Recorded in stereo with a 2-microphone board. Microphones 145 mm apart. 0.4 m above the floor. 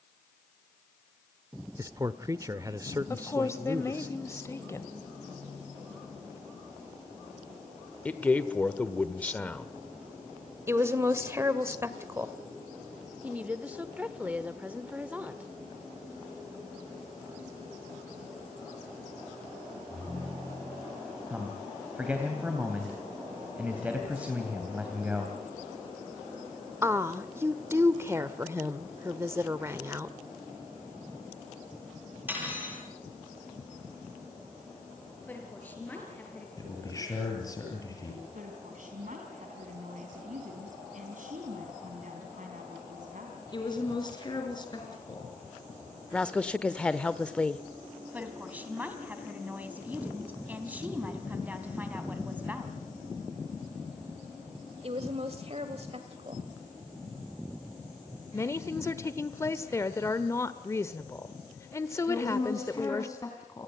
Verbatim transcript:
This poor creature had a certain Of course, they may be mistaken. It gave forth a wooden sound. It was a most terrible spectacle. He needed the soap dreadfully as a present for his aunt. Come, forget him for a moment, and instead of pursuing him, let him go. Ah, you do care for him, her visitor rang out. But of course she might have heard it. It will be shared with certainty. But of course she might have heard in the ways of using, and she might never find out what it was about. It was a most terrible spectacle. Roscoe shook his head helplessly. But of course she might have heard a noise if you didn't, and she might have come down to find out what it was about. It was a most terrible spectacle. Many things are taking place there that are not reasonable. And so it, it happens that we are... Spectacle.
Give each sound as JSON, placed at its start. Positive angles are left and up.
{"t": 1.8, "sound": "a man speaking", "side_deg": -25, "distance_m": 0.8}
{"t": 3.1, "sound": "a woman speaking", "side_deg": 20, "distance_m": 1.5}
{"t": 8.1, "sound": "a man speaking", "side_deg": 10, "distance_m": 1.5}
{"t": 10.7, "sound": "a woman speaking", "side_deg": -20, "distance_m": 1.6}
{"t": 13.2, "sound": "a woman speaking", "side_deg": -10, "distance_m": 1.2}
{"t": 19.9, "sound": "a ringtone", "side_deg": -10, "distance_m": 6.0}
{"t": 21.3, "sound": "a man speaking", "side_deg": -10, "distance_m": 3.0}
{"t": 26.8, "sound": "a woman speaking", "side_deg": -20, "distance_m": 1.1}
{"t": 32.3, "sound": "cutlery clinking", "side_deg": -10, "distance_m": 6.5}
{"t": 35.3, "sound": "a woman speaking", "side_deg": 10, "distance_m": 6.0}
{"t": 36.6, "sound": "a man speaking", "side_deg": 25, "distance_m": 9.0}
{"t": 38.3, "sound": "a woman speaking", "side_deg": -70, "distance_m": 3.5}
{"t": 43.5, "sound": "a woman speaking", "side_deg": 30, "distance_m": 5.0}
{"t": 46.1, "sound": "a woman speaking", "side_deg": 10, "distance_m": 0.8}
{"t": 48.1, "sound": "a woman speaking", "side_deg": -10, "distance_m": 3.0}
{"t": 54.8, "sound": "a woman speaking", "side_deg": -45, "distance_m": 1.7}
{"t": 58.3, "sound": "a woman speaking", "side_deg": 20, "distance_m": 1.1}
{"t": 62.1, "sound": "a woman speaking", "side_deg": 25, "distance_m": 3.5}